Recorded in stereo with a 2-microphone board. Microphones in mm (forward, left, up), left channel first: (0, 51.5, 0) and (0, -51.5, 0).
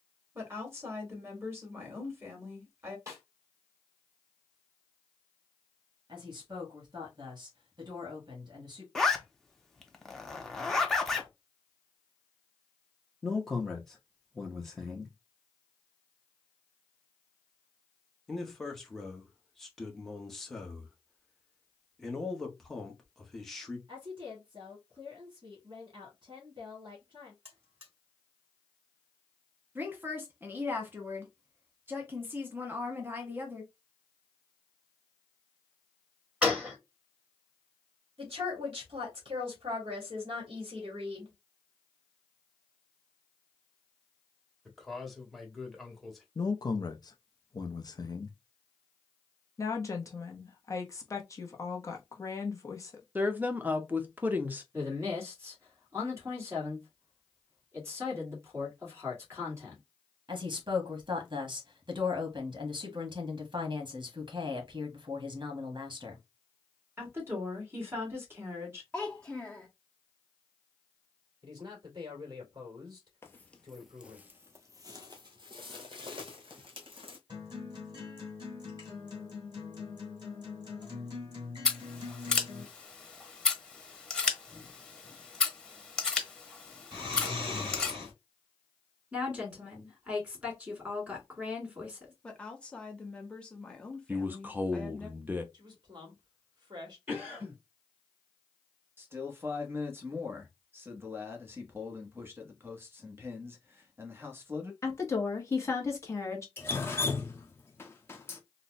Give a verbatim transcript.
But outside the members of my own family, I... As he spoke or thought thus, the door opened and a super... No, comrades, one was saying. In the first row stood Monceau, in all the pomp of his shriek. As he did so, clear and sweet rang out ten bell-like chimes. Drink first and eat afterward. Judkin seized one arm and I the other. The chart which plots Carol's progress is not easy to read. The cause of my good uncle's... No, comrades, one was saying. Now, gentlemen, I expect you've all got grand voices. Serve them up with puddings. Through the mists, on the twenty-seventh, it sighted the port of Heart's Content. As he spoke or thought thus, the door opened and the superintendent of finances, Fouquet, appeared before his nominal master. At the door, he found his carriage. Enter. It is not that they are really opposed to improvement. Now, gentlemen, I expect you've all got grand voices. But outside the members of my own family... He was cold and dead. She was plump, fresh. Still five minutes more, said the lad as he pulled and pushed at the posts and pins, and the house floated. At the door, he found his carriage.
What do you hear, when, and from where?
0.3 s a woman speaking: 25° right (ahead or behind), 1.9 m
3.1 s a snare drum: 30° right (ahead or behind), 1.8 m
6.1 s a woman speaking: 45° right (ahead or behind), 1.5 m
8.9 s a zipper: 5° left (ahead or behind), 0.7 m
13.2 s a man speaking: 5° left (ahead or behind), 0.7 m
18.3 s a man speaking: centre (ahead or behind), 1.0 m
23.9 s a woman speaking: 50° right (ahead or behind), 1.8 m
27.4 s a buzzer: 25° right (ahead or behind), 2.5 m
29.8 s a woman speaking: 20° right (ahead or behind), 1.2 m
36.4 s a gunshot: 15° right (ahead or behind), 1.7 m
38.2 s a woman speaking: 55° right (ahead or behind), 1.7 m
44.6 s a man speaking: centre (ahead or behind), 1.2 m
46.4 s a man speaking: 40° left (ahead or behind), 0.5 m
49.6 s a woman speaking: 30° left (ahead or behind), 0.8 m
53.1 s a woman speaking: 15° right (ahead or behind), 0.7 m
54.7 s a man speaking: 30° right (ahead or behind), 1.7 m
60.3 s a woman speaking: 50° right (ahead or behind), 1.2 m
67.0 s a woman speaking: 25° right (ahead or behind), 1.9 m
68.9 s a child speaking: 10° left (ahead or behind), 0.6 m
71.4 s a man speaking: 40° right (ahead or behind), 2 m
73.2 s footsteps: 25° left (ahead or behind), 0.7 m; by 77.2 s 60° right (ahead or behind), 2 m
77.3 s a guitar: 45° right (ahead or behind), 2.5 m
81.7 s scissors: 10° left (ahead or behind), 1.1 m
86.9 s snoring: 50° right (ahead or behind), 2 m
89.1 s a woman speaking: 15° right (ahead or behind), 2.5 m
92.2 s a woman speaking: 10° left (ahead or behind), 1.0 m
94.1 s a man speaking: 20° right (ahead or behind), 0.6 m
95.5 s a woman speaking: 45° right (ahead or behind), 1.8 m
97.1 s a cough: 20° right (ahead or behind), 2.5 m
99.0 s a man speaking: 25° right (ahead or behind), 1.0 m
104.8 s a woman speaking: 30° left (ahead or behind), 1.0 m
106.6 s dripping: 20° left (ahead or behind), 0.8 m